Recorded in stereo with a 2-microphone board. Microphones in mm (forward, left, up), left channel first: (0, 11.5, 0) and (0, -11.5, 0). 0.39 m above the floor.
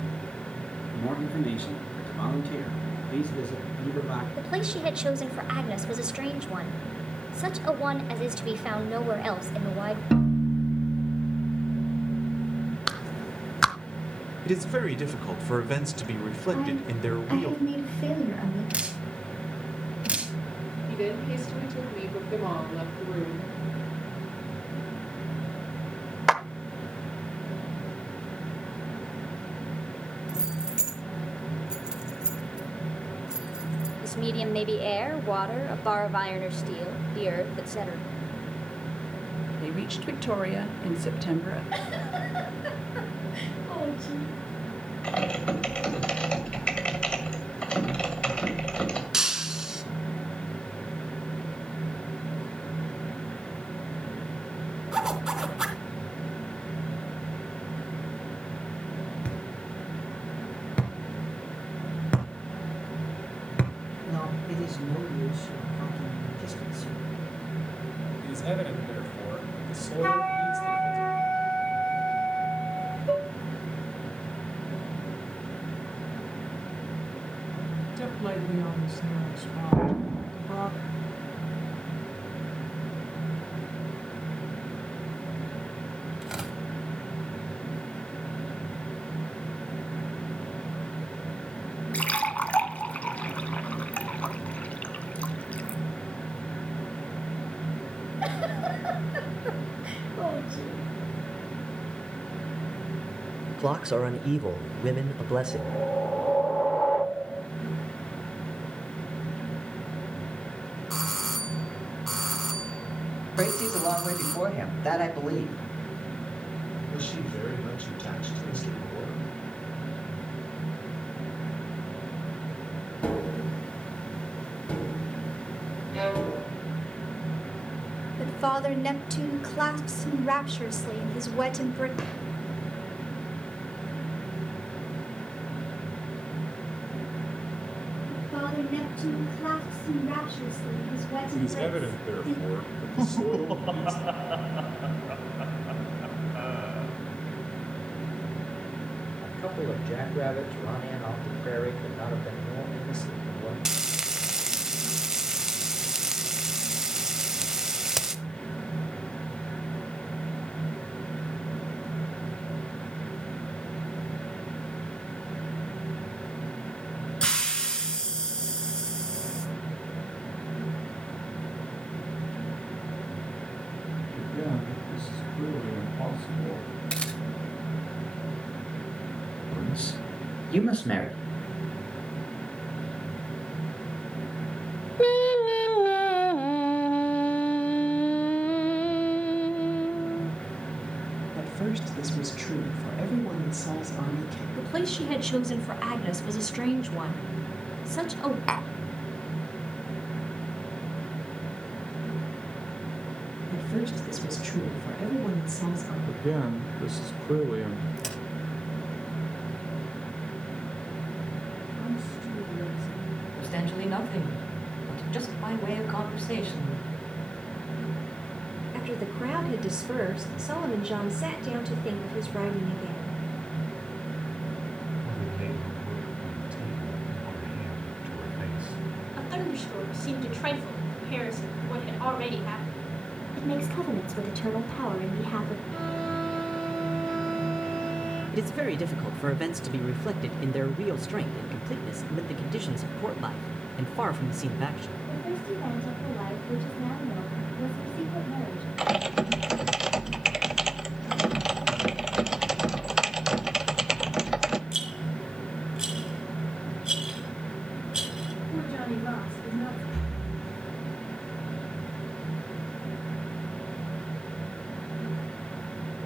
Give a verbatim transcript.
For more information or to volunteer, please visit Beaverbach. The place she had chosen for Agnes was a strange one, such a one as is to be found nowhere else in the wide world. It is very difficult for events to be reflected I, in their real... I have made a failure of it. He then hastily took leave of them all and left the room. This medium may be air, water, a bar of iron or steel, the earth, et cetera. They reached Victoria in September. Oh, gee. Evident, therefore, that the soil needs the cultivation. Step lightly on this narrow spot. The rock. Clocks are an evil, women a blessing. Tracy's a long way before him, that I believe. Was she very much attached to Mister Moore? But Father Neptune clasps him rapturously in his wet and brick. Neptune clasps him rapturously in his wet and It is evident, therefore, that the soil needs A couple of jackrabbits run in off the prairie could not have been more innocent than what. You must marry. At first, this was true, for everyone in Saul's army came. The place she had chosen for Agnes was a strange one. Such a... At first, this was true, for everyone in Saul's army. Again, this is clearly a... Substantially nothing, but just by way of conversation. After the crowd had dispersed, Solomon John sat down to think of his writing again. A thunderstorm seemed a trifle in comparison to what had already happened. It makes covenants with eternal power in behalf of... It is very difficult for events to be reflected in their real strength and completeness amid the conditions of court life, and far from the scene of action. The first event of her life, which is now known, was her secret marriage. Poor Johnny Ross is not...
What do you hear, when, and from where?
0.9 s a man speaking: 70° left (ahead or behind), 4.5 m
4.4 s a woman speaking: 40° right (ahead or behind), 1.4 m
10.1 s a piano: centre (ahead or behind), 0.9 m
12.9 s a clap: 15° left (ahead or behind), 0.8 m
14.4 s a man speaking: 15° left (ahead or behind), 1.2 m
16.5 s a woman speaking: 75° left (ahead or behind), 6 m
18.7 s dripping: 60° right (ahead or behind), 2.5 m
20.9 s a woman speaking: 30° left (ahead or behind), 7 m
26.3 s a clap: 5° right (ahead or behind), 1.1 m
30.3 s keys jangling: 30° right (ahead or behind), 1.9 m
34.0 s a woman speaking: 25° left (ahead or behind), 0.9 m
39.6 s a woman speaking: 10° left (ahead or behind), 1.2 m
41.7 s a giggle: 35° left (ahead or behind), 3.5 m
45.0 s typing on a keyboard: 45° left (ahead or behind), 2.5 m
49.1 s breaking glass: 20° right (ahead or behind), 1.4 m
54.9 s a zipper: 25° right (ahead or behind), 3 m
59.2 s a thud: 60° left (ahead or behind), 2.5 m
64.1 s a man speaking: centre (ahead or behind), 5 m
68.2 s a man speaking: 5° left (ahead or behind), 2.5 m
70.0 s a flute: 70° left (ahead or behind), 4 m
73.1 s dishes clattering: 25° left (ahead or behind), 6 m
78.0 s a woman speaking: 15° left (ahead or behind), 3 m
79.7 s an explosion: 15° left (ahead or behind), 0.7 m
86.2 s tearing paper: 20° right (ahead or behind), 3 m
91.9 s a splash: 85° left, 1.0 m
98.2 s a giggle: 50° right (ahead or behind), 3 m
103.6 s a man speaking: 35° right (ahead or behind), 1.0 m
105.5 s a whoosh: 75° left (ahead or behind), 9.5 m
110.9 s a doorbell: 5° left (ahead or behind), 1.9 m
113.4 s a woman speaking: 40° left (ahead or behind), 2.5 m
116.9 s a man speaking: 65° left (ahead or behind), 9 m
123.0 s tapping: 55° left (ahead or behind), 1.6 m
125.9 s a violin: 5° right (ahead or behind), 5 m
128.2 s a woman speaking: 20° left (ahead or behind), 1.4 m
132.0 s a gunshot: 20° left (ahead or behind), 1.3 m
138.1 s a woman speaking: 80° left, 9.5 m
141.3 s a man speaking: 20° left (ahead or behind), 2.0 m
143.0 s laughter: 45° right (ahead or behind), 1.8 m
149.2 s a man speaking: 45° left (ahead or behind), 5 m
153.7 s frying: 20° right (ahead or behind), 1.0 m
157.9 s a crack: 10° right (ahead or behind), 0.8 m
167.2 s a hiss: 40° left (ahead or behind), 2.5 m
174.2 s a man speaking: 45° left (ahead or behind), 7 m
176.9 s a camera shutter: 50° left (ahead or behind), 2.0 m
179.5 s a man speaking: 55° left (ahead or behind), 4.5 m
185.0 s singing: 80° left, 0.7 m
191.3 s a woman speaking: 5° left (ahead or behind), 2.5 m
194.6 s a woman speaking: 20° left (ahead or behind), 2.5 m
198.5 s tapping: 35° left (ahead or behind), 0.6 m
203.5 s a woman speaking: 20° left (ahead or behind), 6.5 m
206.1 s a man speaking: 15° right (ahead or behind), 1.3 m
208.0 s a crack: 15° left (ahead or behind), 3.5 m
211.8 s a woman speaking: 10° right (ahead or behind), 4 m
213.4 s a man speaking: 65° left (ahead or behind), 3.5 m
218.7 s a woman speaking: 30° right (ahead or behind), 1.5 m
225.0 s a man speaking: 65° right (ahead or behind), 3 m
229.2 s a woman speaking: 25° left (ahead or behind), 5 m
233.4 s a woman speaking: 45° left (ahead or behind), 4 m
235.7 s a violin: 45° left (ahead or behind), 6.5 m
238.3 s a man speaking: 15° right (ahead or behind), 0.8 m
245.1 s a woman speaking: 75° left (ahead or behind), 9 m
248.8 s typing on a keyboard: 20° right (ahead or behind), 0.6 m
254.7 s a rattle: 25° right (ahead or behind), 4 m
258.5 s a woman speaking: 70° left (ahead or behind), 5 m
259.9 s breathing: 5° left (ahead or behind), 0.6 m